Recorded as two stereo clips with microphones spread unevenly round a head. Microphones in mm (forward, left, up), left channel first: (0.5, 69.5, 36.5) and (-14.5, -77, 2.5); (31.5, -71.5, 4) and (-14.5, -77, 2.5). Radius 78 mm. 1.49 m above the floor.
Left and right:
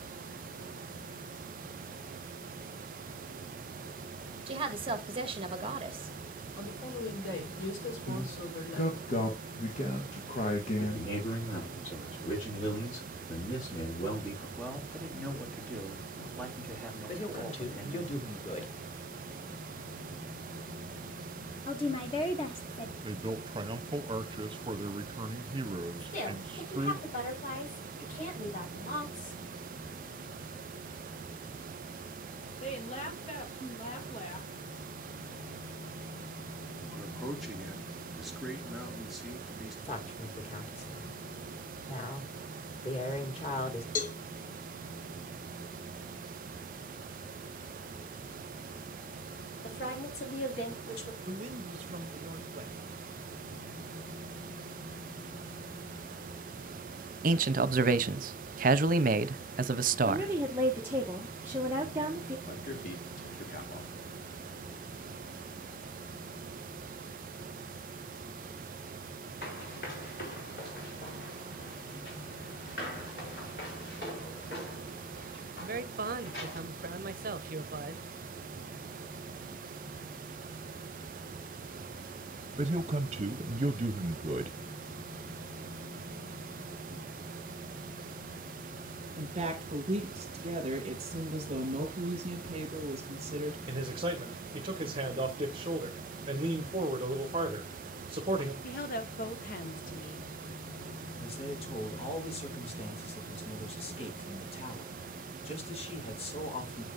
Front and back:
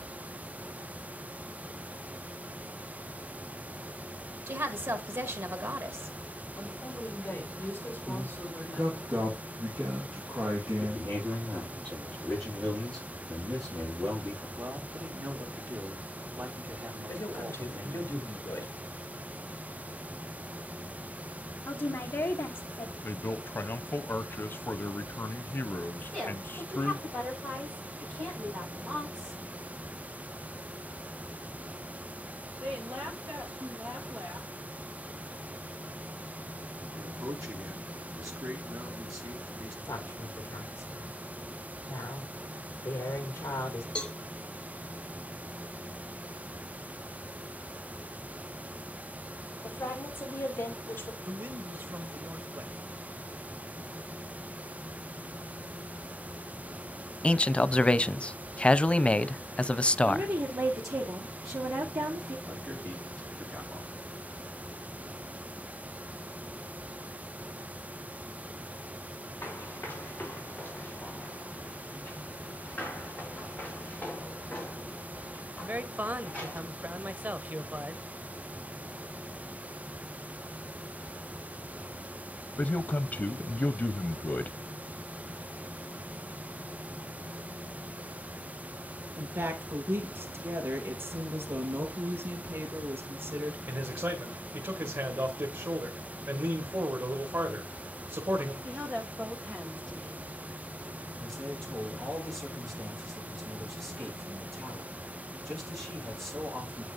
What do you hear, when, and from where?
4.5 s a woman speaking: 150° right, 1.7 m
6.6 s a woman speaking: 75° left, 4 m
8.1 s a man speaking: 120° left, 1.4 m
10.8 s a man speaking: 130° left, 6.5 m
14.6 s a man speaking: 165° left, 3 m
17.1 s a man speaking: 40° left, 2.5 m
21.7 s a woman speaking: 35° left, 0.9 m
23.0 s a man speaking: 35° right, 0.7 m
26.0 s a woman speaking: 120° left, 5.5 m
32.6 s a woman speaking: 135° left, 2.5 m
36.9 s a man speaking: 175° left, 2.5 m
39.9 s a woman speaking: 35° left, 1.9 m
44.0 s a cowbell: 85° left, 1.2 m
49.6 s a woman speaking: 65° left, 3.5 m
51.2 s a man speaking: 145° right, 1.4 m
57.2 s a man speaking: 60° right, 0.6 m
60.1 s a woman speaking: 175° right, 1.3 m
62.5 s a man speaking: 115° left, 2.5 m
69.4 s running footsteps: 75° left, 4.5 m; by 76.6 s 95° left, 7.5 m
75.6 s a man speaking: 120° right, 0.8 m
82.6 s a man speaking: 40° right, 0.6 m
89.2 s a woman speaking: 140° right, 2 m
93.7 s a man speaking: 145° right, 1.4 m
98.6 s a woman speaking: 115° left, 1.3 m
101.2 s a man speaking: 135° left, 2.5 m